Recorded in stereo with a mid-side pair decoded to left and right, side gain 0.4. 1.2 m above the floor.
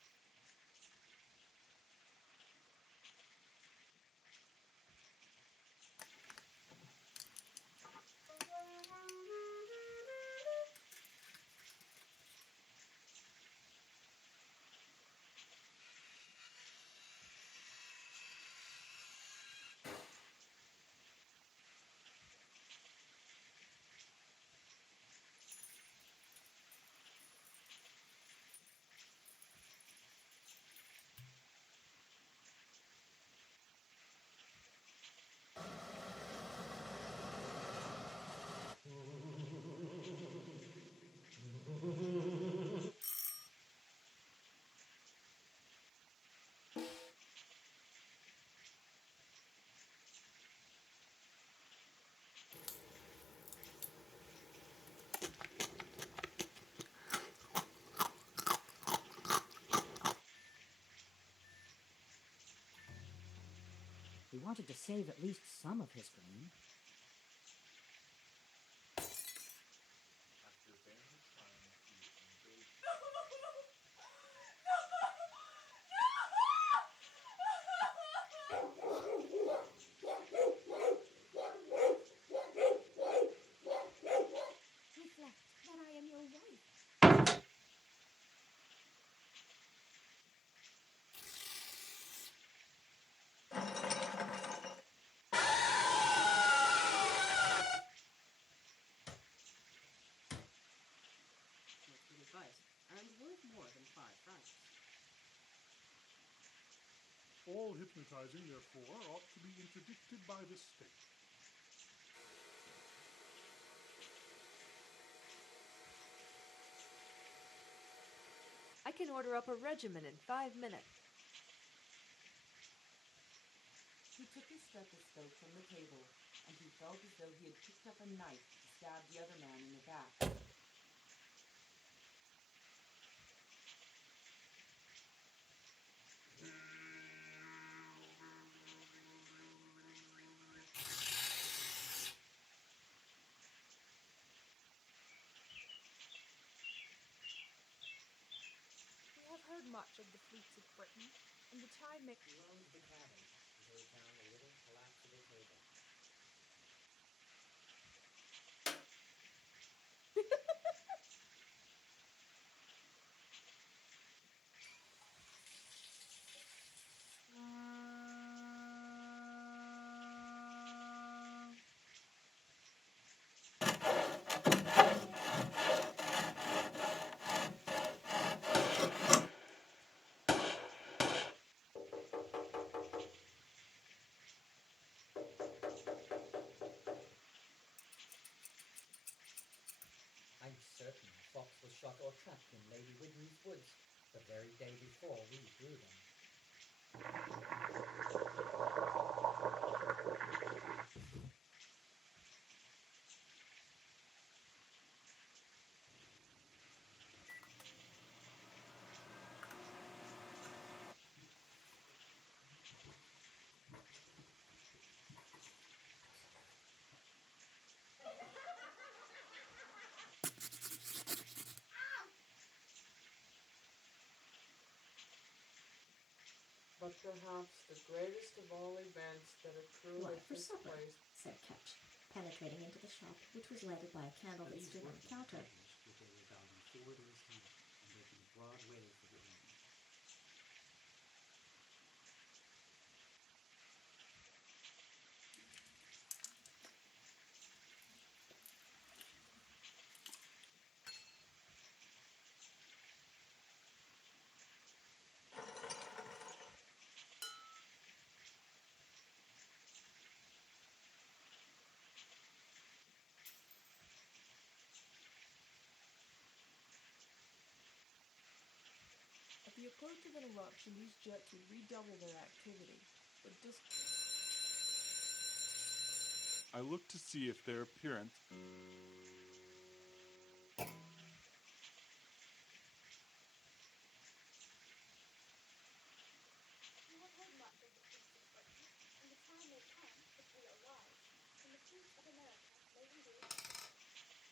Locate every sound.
6.0 s crushing: 65° left, 0.6 m
8.3 s a flute: 60° left, 3 m
10.8 s a crack: 65° left, 6 m
15.8 s cutlery clinking: 65° left, 4 m
19.8 s a gunshot: 55° left, 5.5 m
25.4 s keys jangling: 50° left, 2 m
31.2 s a pop: 30° left, 0.8 m
35.6 s a squeak: 15° left, 1.0 m
38.9 s laughter: 5° left, 0.8 m
43.0 s a doorbell: 45° left, 1.3 m
46.8 s a snare drum: 65° left, 1.3 m
52.5 s a crack: 45° left, 1.4 m
55.2 s chewing: 15° left, 0.8 m
60.3 s a microwave: 55° left, 3 m
64.3 s a woman speaking: 50° left, 0.6 m
69.0 s breaking glass: 65° left, 1.6 m
70.4 s a man speaking: 60° left, 6.5 m
72.8 s a scream: 70° left, 1.0 m
78.5 s a dog barking: 60° left, 5 m
85.0 s a woman speaking: 65° left, 1.1 m
87.0 s a door slam: 20° right, 0.5 m
91.1 s tearing paper: 50° left, 1.3 m
93.5 s a rattle: 55° left, 1.2 m
95.3 s a scream: 65° left, 3 m
99.1 s an alarm clock: 45° left, 2.5 m
101.9 s a woman speaking: 45° left, 2.5 m
107.5 s a man speaking: 50° left, 1.0 m
112.1 s a hair dryer: 55° left, 4.5 m
118.8 s a woman speaking: 35° left, 1.0 m
124.2 s a woman speaking: 50° left, 2.5 m
130.2 s a door slam: 25° right, 0.7 m
136.2 s singing: 65° left, 3.5 m
140.7 s tearing paper: 70° left, 3.5 m
145.1 s a bird: 55° left, 2.5 m
149.2 s a woman speaking: 30° left, 1.1 m
152.2 s a man speaking: 65° left, 3 m
158.7 s a clap: 45° left, 0.9 m
160.2 s a giggle: 65° left, 0.5 m
164.6 s a running tap: 60° left, 2.5 m
167.3 s a flute: 55° left, 1.0 m
173.6 s sawing: 30° left, 0.6 m
178.5 s a gunshot: 40° left, 1.6 m
181.8 s knocking: 55° left, 2.5 m
187.8 s scissors: 55° left, 6.5 m
190.4 s a man speaking: 55° left, 5.5 m
196.9 s boiling: 65° right, 0.9 m
200.9 s a thud: 35° left, 1.9 m
205.9 s a microwave: 30° left, 0.7 m
211.0 s boiling: 70° left, 4.5 m
216.0 s whispering: 70° left, 5 m
218.0 s laughter: 45° left, 1.9 m
220.2 s writing: 30° right, 0.6 m
221.7 s a shout: 60° left, 6 m
226.8 s a woman speaking: 70° left, 5 m
230.0 s a woman speaking: 45° left, 2.5 m
234.4 s a man speaking: 50° left, 3.5 m
245.3 s crushing: 60° left, 1.5 m
250.9 s cutlery clinking: 60° left, 5 m
255.3 s a rattle: 50° left, 1.7 m
257.2 s dishes clattering: 50° left, 2 m
263.2 s a dropped coin: 45° left, 2 m
269.5 s a woman speaking: 70° left, 1.4 m
273.7 s a bell: 60° left, 2.5 m
276.5 s a man speaking: 20° left, 0.7 m
278.3 s a piano: 55° left, 5 m
280.6 s a clunk: 10° left, 0.6 m
286.9 s a woman speaking: 70° left, 5 m
293.2 s a dropped coin: 35° left, 1.9 m